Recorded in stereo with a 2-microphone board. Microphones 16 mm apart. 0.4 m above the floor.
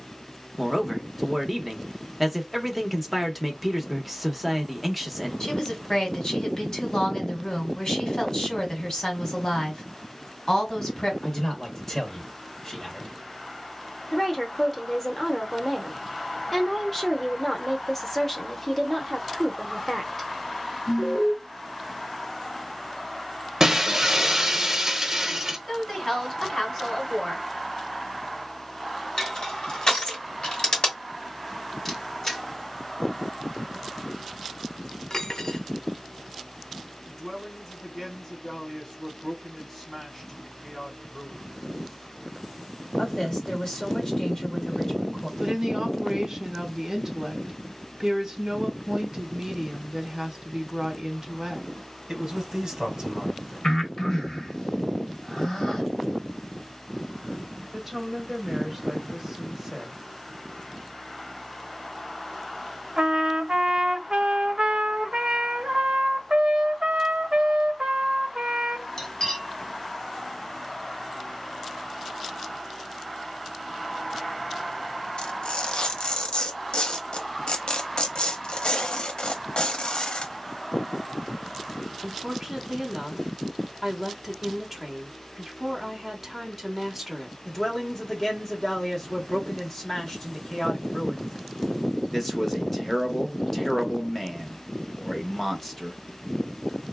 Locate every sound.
0.6 s a man speaking: 5° right (ahead or behind), 0.8 m
5.4 s a woman speaking: 45° left (ahead or behind), 1.7 m
11.2 s a man speaking: 20° left (ahead or behind), 1.2 m
14.1 s a woman speaking: 15° left (ahead or behind), 0.8 m
20.9 s an alarm: 20° left (ahead or behind), 2 m
23.6 s breaking glass: 30° right (ahead or behind), 0.7 m
25.7 s a woman speaking: 40° left (ahead or behind), 1.7 m
29.2 s crushing: 50° left (ahead or behind), 1.2 m
31.9 s a camera shutter: 20° left (ahead or behind), 0.9 m
35.1 s cutlery clinking: 35° left (ahead or behind), 0.6 m
37.1 s a man speaking: 15° left (ahead or behind), 1.4 m
43.0 s a woman speaking: 35° left (ahead or behind), 1.6 m
45.4 s a woman speaking: 30° right (ahead or behind), 1.1 m
52.1 s a man speaking: 40° right (ahead or behind), 1.4 m
53.6 s breathing: 35° left (ahead or behind), 1.1 m
57.7 s a woman speaking: 20° right (ahead or behind), 1.0 m
63.0 s a trumpet: 65° right (ahead or behind), 0.8 m
69.0 s cutlery clinking: 35° left (ahead or behind), 1.0 m
75.2 s tearing paper: 85° left, 0.5 m
82.0 s a woman speaking: 15° right (ahead or behind), 1.2 m
87.5 s a man speaking: 25° left (ahead or behind), 1.2 m
92.1 s a man speaking: 15° left (ahead or behind), 0.8 m